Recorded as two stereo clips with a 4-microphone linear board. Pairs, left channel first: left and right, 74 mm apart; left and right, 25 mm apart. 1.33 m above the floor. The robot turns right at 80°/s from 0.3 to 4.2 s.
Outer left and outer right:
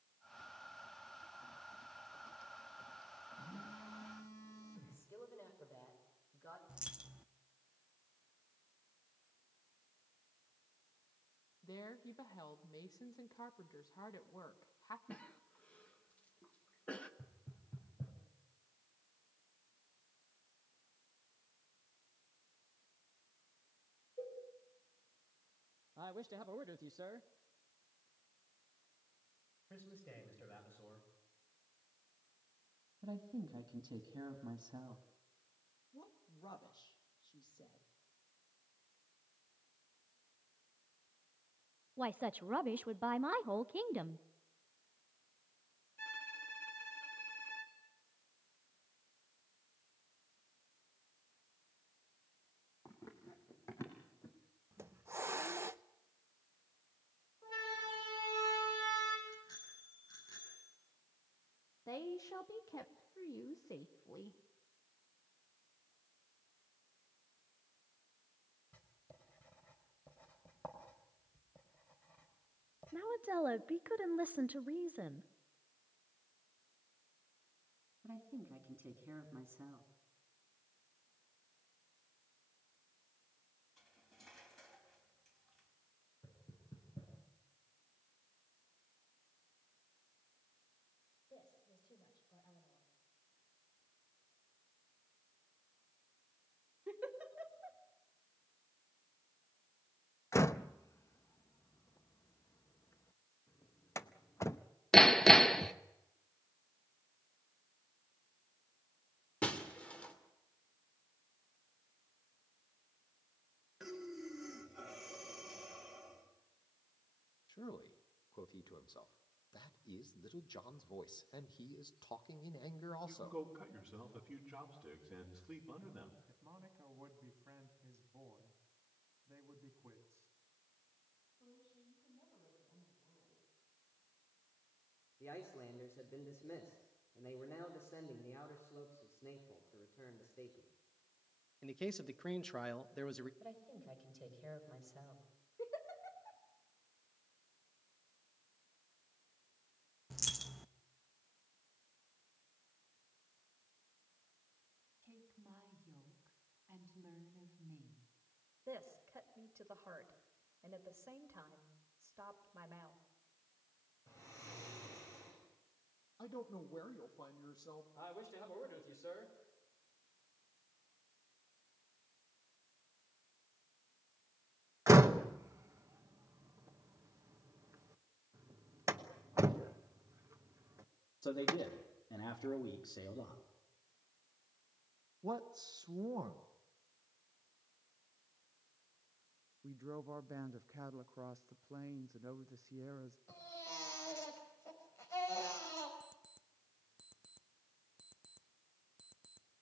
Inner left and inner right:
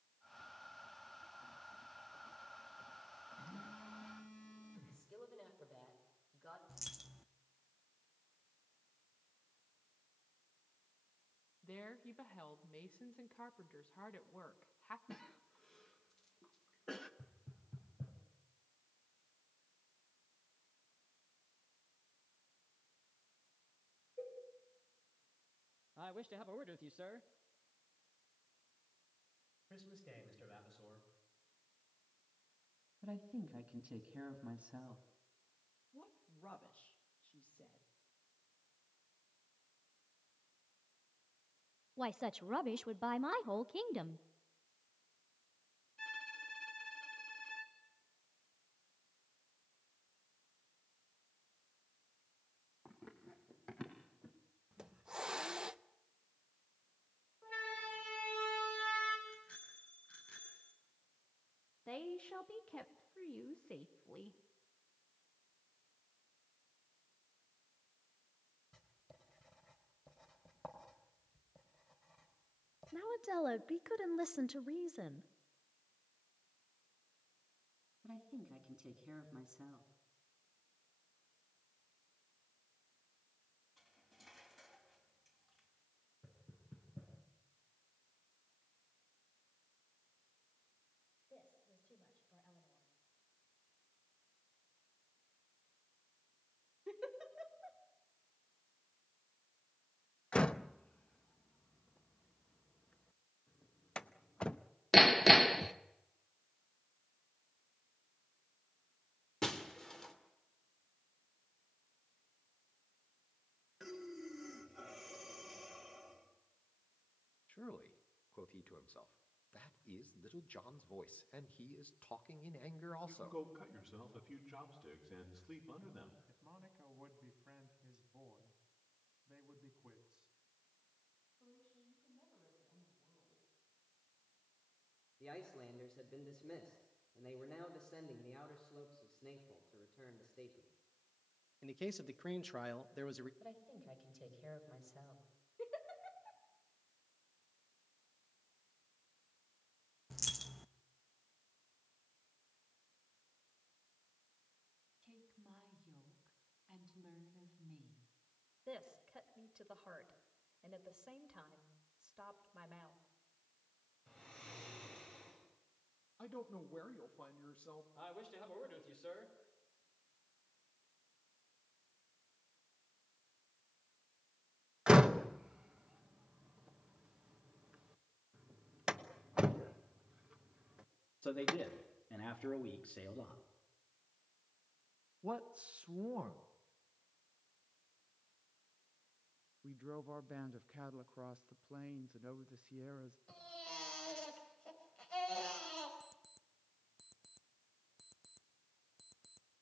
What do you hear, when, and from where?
3.4 s a phone buzzing: 70° left, 5.5 m; by 5.0 s 140° left, 5.5 m
4.8 s a woman speaking: 30° left (ahead or behind), 6.5 m
6.7 s a dropped coin: 10° right (ahead or behind), 0.8 m
11.6 s a woman speaking: 60° left (ahead or behind), 1.7 m
15.1 s a cough: 20° left (ahead or behind), 1.3 m
17.2 s knocking: 30° left (ahead or behind), 5.5 m
24.2 s a cowbell: 70° left (ahead or behind), 7.5 m
26.0 s a man speaking: 55° right (ahead or behind), 0.6 m
29.7 s a man speaking: 25° left (ahead or behind), 6.5 m
33.0 s a woman speaking: 75° right (ahead or behind), 1.9 m
35.9 s a woman speaking: 75° left (ahead or behind), 2.5 m
42.0 s a woman speaking: 25° right (ahead or behind), 0.6 m
46.0 s a violin: 30° left (ahead or behind), 3 m
52.9 s running footsteps: 45° left (ahead or behind), 3.5 m; by 54.4 s 35° left (ahead or behind), 4 m
54.7 s a hiss: 35° right (ahead or behind), 0.5 m
57.4 s a siren: 75° left (ahead or behind), 9 m; by 59.2 s 65° left (ahead or behind), 7 m
59.3 s a bicycle bell: 60° left (ahead or behind), 8 m
61.9 s a woman speaking: 50° left (ahead or behind), 1.1 m
68.7 s writing: 20° left (ahead or behind), 3.5 m
72.9 s a woman speaking: 20° right (ahead or behind), 0.7 m
78.0 s a woman speaking: 30° right (ahead or behind), 3 m
83.8 s cutlery clinking: 5° left (ahead or behind), 4.5 m
86.2 s knocking: 55° left (ahead or behind), 8.5 m
91.3 s a woman speaking: 75° left (ahead or behind), 6.5 m
96.9 s a giggle: 15° right (ahead or behind), 3 m
100.3 s a door slam: 40° left (ahead or behind), 0.7 m
104.9 s hammering: 5° left (ahead or behind), 1.0 m
109.4 s breaking glass: 20° left (ahead or behind), 2.5 m
113.8 s breathing: 5° right (ahead or behind), 3.5 m
117.5 s a man speaking: 75° left (ahead or behind), 1.4 m
123.0 s a man speaking: 10° right (ahead or behind), 4 m
126.3 s a man speaking: 35° right (ahead or behind), 3 m
131.4 s a woman speaking: 85° left, 9.5 m
135.2 s a man speaking: 35° left (ahead or behind), 3.5 m
141.6 s a man speaking: 5° left (ahead or behind), 1.1 m
143.4 s a woman speaking: centre (ahead or behind), 5.5 m
145.6 s a giggle: 45° left (ahead or behind), 2.5 m
150.1 s a dropped coin: 5° left (ahead or behind), 0.6 m
155.0 s a woman speaking: 25° right (ahead or behind), 3 m
158.7 s a woman speaking: 35° right (ahead or behind), 3 m
164.1 s snoring: 40° left (ahead or behind), 9.5 m
166.2 s a woman speaking: 65° left (ahead or behind), 2 m
167.9 s a man speaking: 40° left (ahead or behind), 6 m
174.9 s a door slam: 40° right (ahead or behind), 1.1 m
181.2 s a man speaking: 65° left (ahead or behind), 3 m
185.2 s a man speaking: 60° right (ahead or behind), 1.1 m
189.6 s a woman speaking: 45° right (ahead or behind), 0.7 m
193.3 s a baby crying: 40° left (ahead or behind), 5 m
196.0 s an alarm clock: 10° right (ahead or behind), 0.6 m